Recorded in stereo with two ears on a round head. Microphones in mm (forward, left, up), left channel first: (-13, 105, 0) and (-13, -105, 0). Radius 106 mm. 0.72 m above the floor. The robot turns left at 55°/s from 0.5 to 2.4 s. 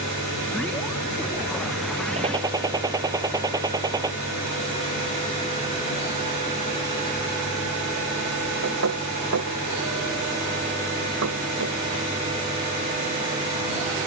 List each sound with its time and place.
2.2 s a gunshot: 30° right (ahead or behind); by 4.2 s 15° right (ahead or behind)
8.6 s knocking: 70° right (ahead or behind)